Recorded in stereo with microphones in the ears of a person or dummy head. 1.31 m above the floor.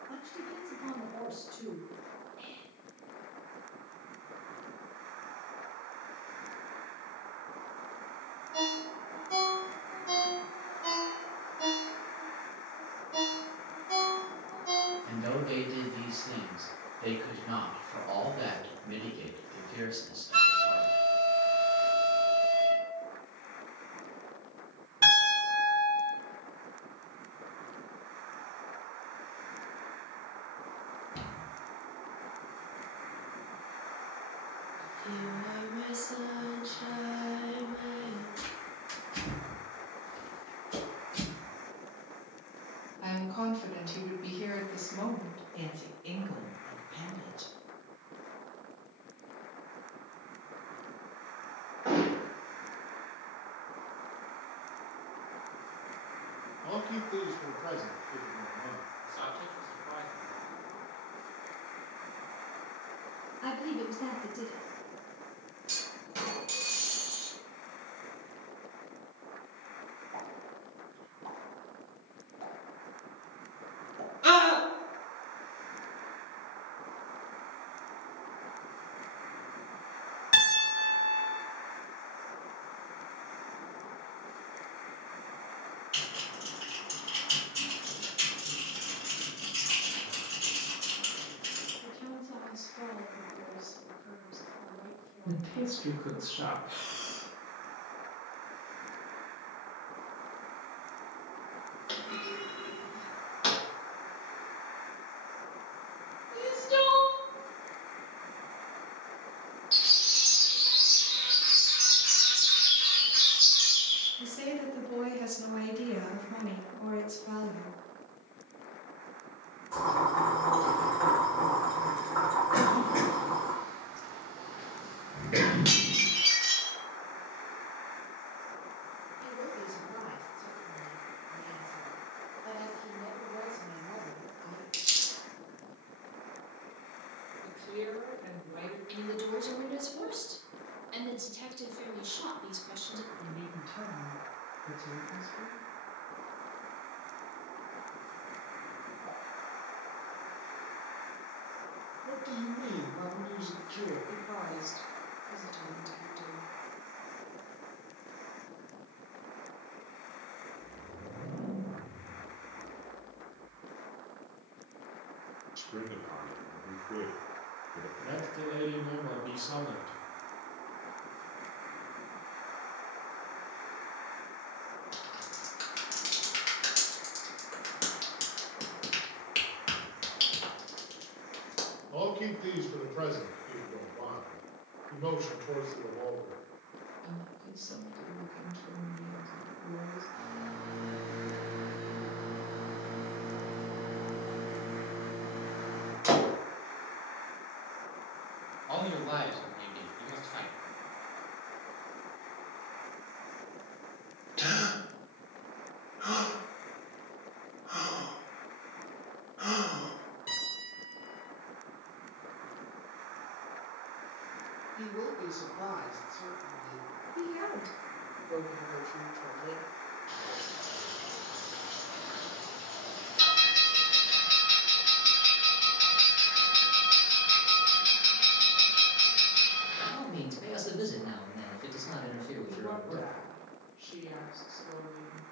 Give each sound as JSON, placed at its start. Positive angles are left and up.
{"t": 0.1, "sound": "a woman speaking", "side_deg": -25, "distance_m": 1.3}
{"t": 2.4, "sound": "whispering", "side_deg": -60, "distance_m": 1.7}
{"t": 8.5, "sound": "a ringtone", "side_deg": -55, "distance_m": 1.3}
{"t": 15.0, "sound": "a man speaking", "side_deg": -65, "distance_m": 1.0}
{"t": 20.3, "sound": "a flute", "side_deg": -45, "distance_m": 0.7}
{"t": 25.0, "sound": "a piano", "side_deg": -30, "distance_m": 1.9}
{"t": 31.1, "sound": "a cupboard door", "side_deg": 60, "distance_m": 1.0}
{"t": 34.8, "sound": "singing", "side_deg": -65, "distance_m": 0.7}
{"t": 38.4, "sound": "tearing paper", "side_deg": -70, "distance_m": 1.8}
{"t": 43.0, "sound": "a woman speaking", "side_deg": 25, "distance_m": 1.2}
{"t": 45.5, "sound": "a woman speaking", "side_deg": -35, "distance_m": 1.4}
{"t": 51.9, "sound": "hammering", "side_deg": -30, "distance_m": 1.1}
{"t": 56.6, "sound": "a man speaking", "side_deg": 25, "distance_m": 0.7}
{"t": 59.0, "sound": "a man speaking", "side_deg": -85, "distance_m": 1.8}
{"t": 63.4, "sound": "a woman speaking", "side_deg": 25, "distance_m": 0.7}
{"t": 65.7, "sound": "a clunk", "side_deg": -40, "distance_m": 0.8}
{"t": 70.1, "sound": "a pop", "side_deg": -80, "distance_m": 0.7}
{"t": 74.2, "sound": "a scream", "side_deg": -50, "distance_m": 1.6}
{"t": 80.3, "sound": "a piano", "side_deg": 45, "distance_m": 0.9}
{"t": 85.9, "sound": "typing on a keyboard", "side_deg": -35, "distance_m": 1.9}
{"t": 91.8, "sound": "a woman speaking", "side_deg": 25, "distance_m": 0.9}
{"t": 95.2, "sound": "a woman speaking", "side_deg": -85, "distance_m": 0.6}
{"t": 96.6, "sound": "breathing", "side_deg": -20, "distance_m": 0.8}
{"t": 101.9, "sound": "a clunk", "side_deg": 30, "distance_m": 0.7}
{"t": 106.3, "sound": "crying", "side_deg": 25, "distance_m": 0.8}
{"t": 109.7, "sound": "a bird", "side_deg": -65, "distance_m": 1.7}
{"t": 114.2, "sound": "a woman speaking", "side_deg": -55, "distance_m": 1.8}
{"t": 119.7, "sound": "boiling", "side_deg": -30, "distance_m": 1.7}
{"t": 122.5, "sound": "a cough", "side_deg": -75, "distance_m": 1.1}
{"t": 125.7, "sound": "dishes clattering", "side_deg": -30, "distance_m": 0.5}
{"t": 129.2, "sound": "a woman speaking", "side_deg": -35, "distance_m": 1.4}
{"t": 134.7, "sound": "crumpling", "side_deg": -55, "distance_m": 0.8}
{"t": 137.4, "sound": "a woman speaking", "side_deg": -75, "distance_m": 1.7}
{"t": 138.9, "sound": "a woman speaking", "side_deg": -50, "distance_m": 0.7}
{"t": 143.2, "sound": "a woman speaking", "side_deg": -25, "distance_m": 1.4}
{"t": 149.1, "sound": "a pop", "side_deg": -45, "distance_m": 1.5}
{"t": 152.1, "sound": "a man speaking", "side_deg": -80, "distance_m": 0.6}
{"t": 154.1, "sound": "a woman speaking", "side_deg": 15, "distance_m": 0.6}
{"t": 160.6, "sound": "a whoosh", "side_deg": -80, "distance_m": 1.5}
{"t": 165.6, "sound": "a man speaking", "side_deg": -15, "distance_m": 0.5}
{"t": 168.0, "sound": "a man speaking", "side_deg": -65, "distance_m": 1.1}
{"t": 174.9, "sound": "a crack", "side_deg": 30, "distance_m": 0.8}
{"t": 181.9, "sound": "a man speaking", "side_deg": -35, "distance_m": 1.6}
{"t": 187.0, "sound": "a woman speaking", "side_deg": -85, "distance_m": 1.6}
{"t": 190.1, "sound": "a microwave", "side_deg": -55, "distance_m": 1.4}
{"t": 196.0, "sound": "a door slam", "side_deg": -15, "distance_m": 0.5}
{"t": 198.7, "sound": "a man speaking", "side_deg": 25, "distance_m": 0.8}
{"t": 204.4, "sound": "a gasp", "side_deg": -15, "distance_m": 0.8}
{"t": 210.3, "sound": "a piano", "side_deg": 50, "distance_m": 1.4}
{"t": 214.8, "sound": "a woman speaking", "side_deg": 25, "distance_m": 1.1}
{"t": 217.2, "sound": "a woman speaking", "side_deg": -70, "distance_m": 1.1}
{"t": 220.1, "sound": "dripping", "side_deg": 0, "distance_m": 1.3}
{"t": 223.2, "sound": "a bell", "side_deg": 60, "distance_m": 1.5}
{"t": 229.8, "sound": "a man speaking", "side_deg": 15, "distance_m": 0.6}
{"t": 232.4, "sound": "a woman speaking", "side_deg": -45, "distance_m": 1.7}